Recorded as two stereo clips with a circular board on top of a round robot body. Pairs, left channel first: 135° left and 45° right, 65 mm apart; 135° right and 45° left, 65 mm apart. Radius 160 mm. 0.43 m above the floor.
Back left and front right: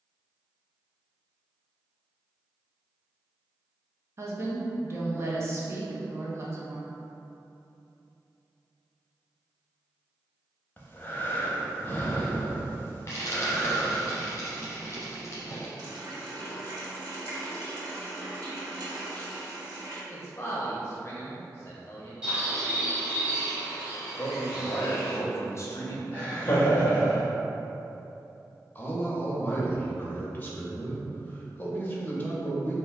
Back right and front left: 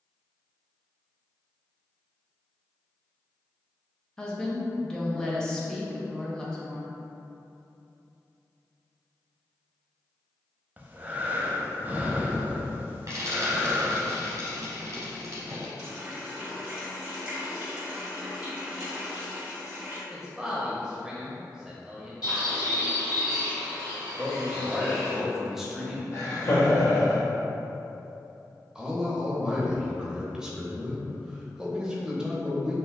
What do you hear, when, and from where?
4.2 s a woman speaking: 60° right, 1.1 m
10.8 s breathing: 95° left, 0.9 m
13.1 s frying: 85° left, 0.7 m
15.8 s a running tap: 25° right, 1.9 m
20.1 s a man speaking: 125° left, 0.9 m
22.2 s a bird: 125° right, 1.5 m
24.2 s a man speaking: 130° left, 0.9 m
26.1 s laughter: 165° right, 1.6 m
28.8 s a man speaking: 115° left, 0.9 m